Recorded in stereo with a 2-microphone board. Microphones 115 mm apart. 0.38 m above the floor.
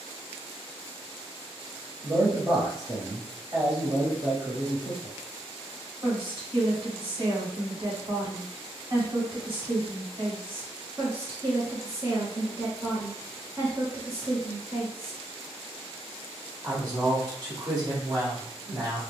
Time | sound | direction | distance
2.0 | a man speaking | 35° right (ahead or behind) | 1.1 m
6.0 | a woman speaking | 50° right (ahead or behind) | 2.0 m
11.0 | a woman speaking | 25° right (ahead or behind) | 1.0 m
16.6 | a woman speaking | 35° right (ahead or behind) | 1.5 m